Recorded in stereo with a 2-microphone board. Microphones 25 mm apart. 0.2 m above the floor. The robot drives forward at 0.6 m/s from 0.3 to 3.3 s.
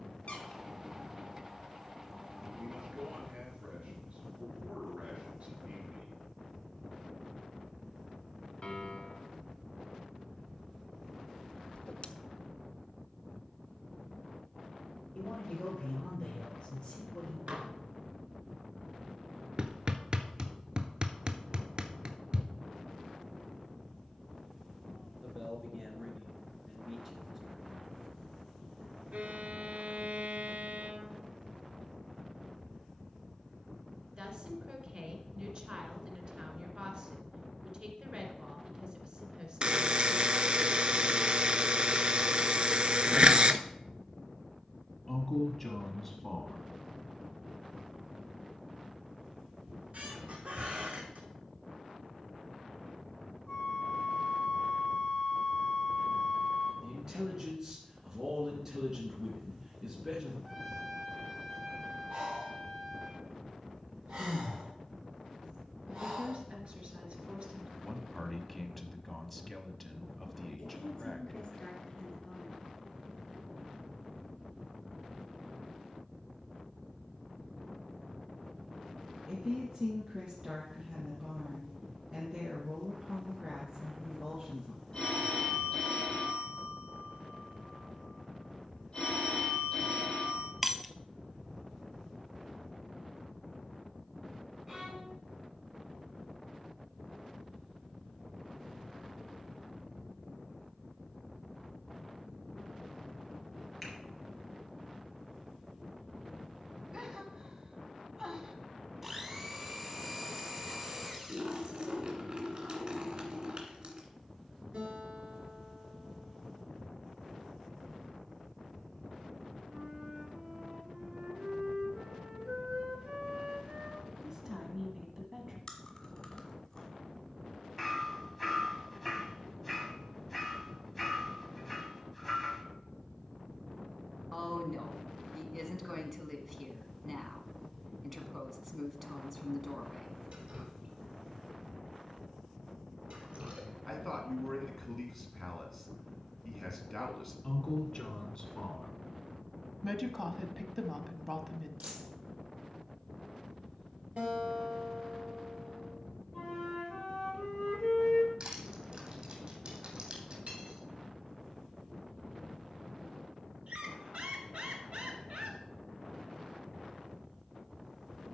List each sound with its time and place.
0.3 s a squeak: 70° left (ahead or behind), 1.9 m
2.6 s a man speaking: 65° right (ahead or behind), 3 m
8.6 s a piano: 40° left (ahead or behind), 1.1 m
11.7 s a whoosh: 50° left (ahead or behind), 0.5 m
15.2 s a man speaking: 35° left (ahead or behind), 5 m
17.5 s dishes clattering: 65° right (ahead or behind), 1.7 m
19.6 s hammering: 40° right (ahead or behind), 0.9 m
25.2 s a man speaking: 15° right (ahead or behind), 3 m
29.1 s a violin: 75° right (ahead or behind), 0.6 m
34.2 s a woman speaking: 45° right (ahead or behind), 2 m
39.6 s a buzzer: 45° right (ahead or behind), 0.5 m
45.1 s a man speaking: 5° left (ahead or behind), 1.1 m
49.7 s a squeak: 65° right (ahead or behind), 2.5 m
53.5 s a flute: 45° left (ahead or behind), 3.5 m
56.8 s a man speaking: 20° right (ahead or behind), 2 m
60.5 s a trumpet: 15° right (ahead or behind), 1.3 m
62.1 s breathing: 85° right, 4 m
65.9 s a woman speaking: 50° right (ahead or behind), 2.5 m
67.8 s a man speaking: centre (ahead or behind), 1.0 m
70.6 s a woman speaking: 25° left (ahead or behind), 3 m
79.3 s a woman speaking: 30° right (ahead or behind), 2.5 m
84.9 s a phone ringing: 35° left (ahead or behind), 5.5 m
90.6 s breaking glass: 10° right (ahead or behind), 0.6 m
94.7 s a violin: 20° right (ahead or behind), 2 m
103.8 s a finger snap: centre (ahead or behind), 3.5 m
106.9 s a gasp: 35° right (ahead or behind), 1.2 m
109.0 s a blender: 10° right (ahead or behind), 1.4 m
111.3 s a splash: 45° right (ahead or behind), 2 m
114.7 s a guitar: 60° right (ahead or behind), 4 m
119.7 s a flute: 45° right (ahead or behind), 2 m
124.2 s a woman speaking: 20° right (ahead or behind), 1.6 m
125.7 s chewing: 25° left (ahead or behind), 1.5 m
127.8 s hammering: 5° right (ahead or behind), 1.1 m
134.3 s a woman speaking: 10° right (ahead or behind), 1.6 m
140.3 s dripping: 60° right (ahead or behind), 2.5 m
143.9 s a man speaking: centre (ahead or behind), 2 m
147.4 s a man speaking: 30° left (ahead or behind), 1.8 m
149.8 s a woman speaking: 15° right (ahead or behind), 1.0 m
151.8 s a dropped coin: 80° right, 2.5 m
154.2 s a guitar: 65° right (ahead or behind), 3.5 m
156.3 s a flute: 5° left (ahead or behind), 4.5 m
158.4 s crushing: 45° right (ahead or behind), 2.5 m
160.5 s cutlery clinking: 65° right (ahead or behind), 2.0 m
163.7 s a squeak: 65° right (ahead or behind), 1.6 m